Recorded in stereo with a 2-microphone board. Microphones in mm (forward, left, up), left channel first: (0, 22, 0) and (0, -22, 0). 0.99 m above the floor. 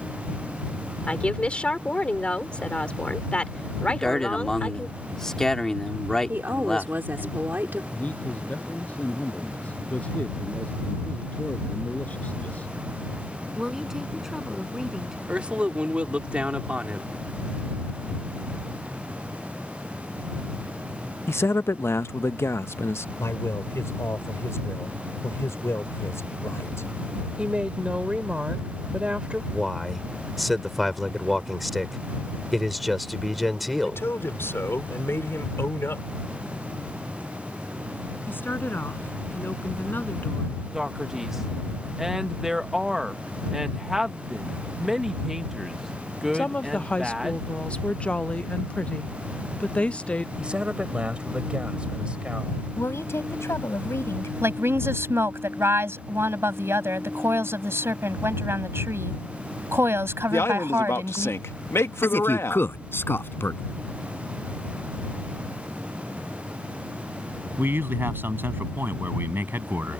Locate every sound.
1.1 s a woman speaking: 25° left (ahead or behind)
3.9 s a man speaking: 10° left (ahead or behind)
6.3 s a woman speaking: 50° right (ahead or behind)
7.9 s a man speaking: 30° left (ahead or behind)
13.6 s a woman speaking: 10° right (ahead or behind)
15.3 s a man speaking: 25° right (ahead or behind)
21.3 s a man speaking: 70° left (ahead or behind)
23.2 s a man speaking: 80° left
27.4 s a woman speaking: 25° right (ahead or behind)
29.5 s a man speaking: centre (ahead or behind)
33.8 s a man speaking: 60° left (ahead or behind)
38.3 s a woman speaking: 45° left (ahead or behind)
40.7 s a man speaking: 10° right (ahead or behind)
46.3 s a woman speaking: 25° left (ahead or behind)
50.4 s a man speaking: 25° right (ahead or behind)
52.8 s a woman speaking: 75° left (ahead or behind)
54.4 s a woman speaking: 65° right (ahead or behind)
60.3 s a man speaking: 75° left (ahead or behind)
62.0 s a man speaking: 55° left (ahead or behind)
67.6 s a man speaking: 50° right (ahead or behind)